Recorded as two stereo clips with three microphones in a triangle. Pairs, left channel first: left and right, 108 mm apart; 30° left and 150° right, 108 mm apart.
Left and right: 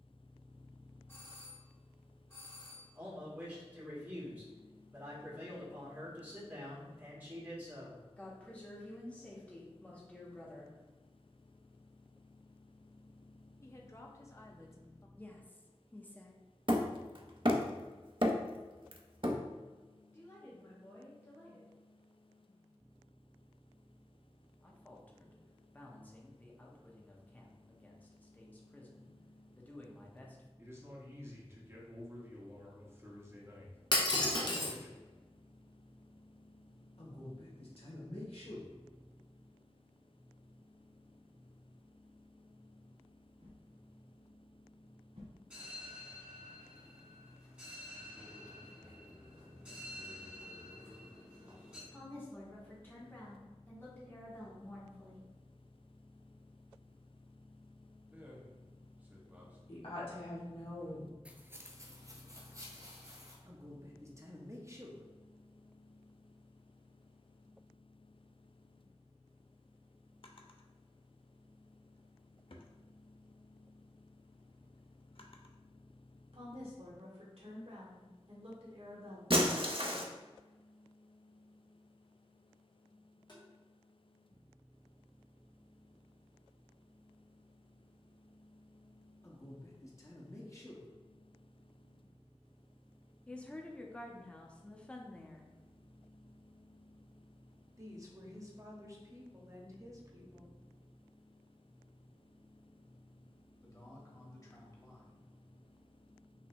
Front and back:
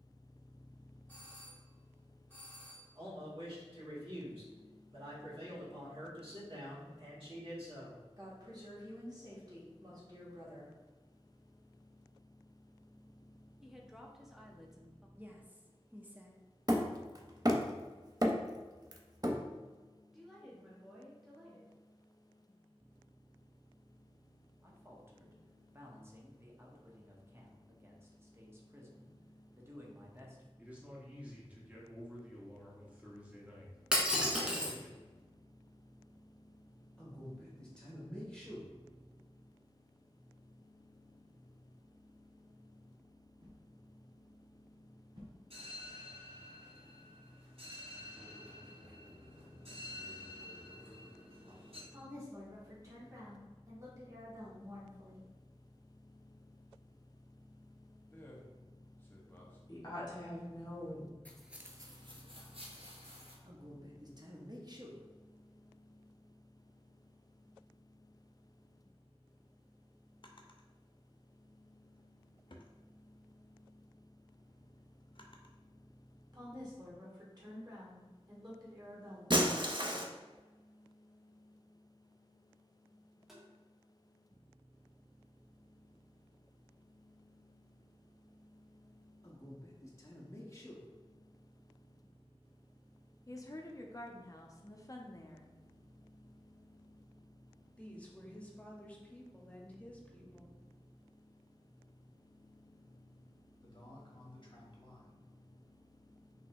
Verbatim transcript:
Alma wished to refuse, but I prevailed upon her to sit down, and she did so. God preserve you in safety, most dear brother. He had dropped his eyelids and thought. Yes, he said. Delighted, my boy, delighted. I faltered, balancing the outwitting of camp against state's prison, but doing my best. It is not easy to get over the alarm of Thursday night. I'm going back this time and make sure. On this, Lord Rufford turned round and looked at Arabella mournfully. Yeah, said Bobs. He ought to have known. I'm going back this time and make sure. On this, Lord Rufford turned round and looked at Arabella. I'm going back this time and make sure. He has heard of your garden house and the fun there. These were his father's people and his people. The dog on the tramped line.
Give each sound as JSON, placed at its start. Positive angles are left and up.
{"t": 1.1, "sound": "a doorbell", "azimuth_deg": 75, "distance_m": 1.7}
{"t": 3.0, "sound": "a man speaking", "azimuth_deg": -165, "distance_m": 2.0}
{"t": 8.2, "sound": "a woman speaking", "azimuth_deg": 165, "distance_m": 1.7}
{"t": 13.6, "sound": "a woman speaking", "azimuth_deg": 130, "distance_m": 0.6}
{"t": 15.2, "sound": "a woman speaking", "azimuth_deg": 150, "distance_m": 0.7}
{"t": 16.7, "sound": "hammering", "azimuth_deg": -110, "distance_m": 0.6}
{"t": 20.1, "sound": "a woman speaking", "azimuth_deg": 125, "distance_m": 1.0}
{"t": 24.6, "sound": "a man speaking", "azimuth_deg": 160, "distance_m": 0.8}
{"t": 30.6, "sound": "a man speaking", "azimuth_deg": -95, "distance_m": 1.0}
{"t": 33.9, "sound": "breaking glass", "azimuth_deg": 130, "distance_m": 1.1}
{"t": 37.0, "sound": "a man speaking", "azimuth_deg": 110, "distance_m": 1.8}
{"t": 43.4, "sound": "a whoosh", "azimuth_deg": -105, "distance_m": 1.5}
{"t": 45.5, "sound": "a bell", "azimuth_deg": -170, "distance_m": 1.7}
{"t": 51.9, "sound": "a woman speaking", "azimuth_deg": 155, "distance_m": 1.7}
{"t": 58.1, "sound": "a man speaking", "azimuth_deg": -25, "distance_m": 1.0}
{"t": 59.7, "sound": "a woman speaking", "azimuth_deg": 75, "distance_m": 1.5}
{"t": 61.2, "sound": "footsteps", "azimuth_deg": -25, "distance_m": 0.6}
{"t": 63.5, "sound": "a man speaking", "azimuth_deg": -135, "distance_m": 0.8}
{"t": 70.2, "sound": "a drawer", "azimuth_deg": 65, "distance_m": 0.5}
{"t": 76.3, "sound": "a woman speaking", "azimuth_deg": -105, "distance_m": 1.7}
{"t": 79.3, "sound": "breaking glass", "azimuth_deg": -115, "distance_m": 0.6}
{"t": 83.3, "sound": "tapping", "azimuth_deg": 125, "distance_m": 1.1}
{"t": 89.2, "sound": "a man speaking", "azimuth_deg": 60, "distance_m": 0.8}
{"t": 93.3, "sound": "a woman speaking", "azimuth_deg": 20, "distance_m": 0.5}
{"t": 97.8, "sound": "a woman speaking", "azimuth_deg": -45, "distance_m": 0.8}
{"t": 103.6, "sound": "a man speaking", "azimuth_deg": 45, "distance_m": 1.2}